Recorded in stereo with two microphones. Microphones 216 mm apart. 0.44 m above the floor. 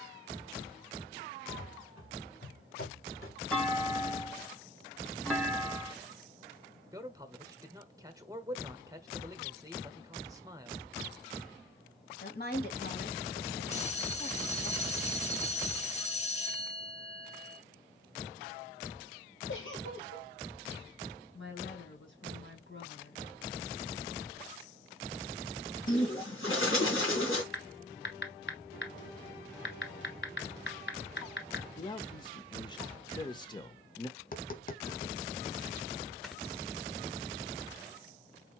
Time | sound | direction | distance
1.6 | running footsteps | 80° left | 4 m
3.5 | a clunk | centre (ahead or behind) | 2.5 m
6.9 | a man speaking | 15° right (ahead or behind) | 1.1 m
12.2 | a woman speaking | 50° left (ahead or behind) | 2.5 m
13.7 | a bell | 30° left (ahead or behind) | 1.0 m
19.5 | a giggle | 70° left (ahead or behind) | 1.7 m
21.3 | a woman speaking | 65° left (ahead or behind) | 3.5 m
25.9 | a bird | 75° left (ahead or behind) | 3.5 m
27.5 | typing on a keyboard | 55° left (ahead or behind) | 1.0 m
31.8 | a man speaking | 20° left (ahead or behind) | 0.9 m
34.2 | tapping | 40° left (ahead or behind) | 0.8 m
36.2 | snoring | centre (ahead or behind) | 1.4 m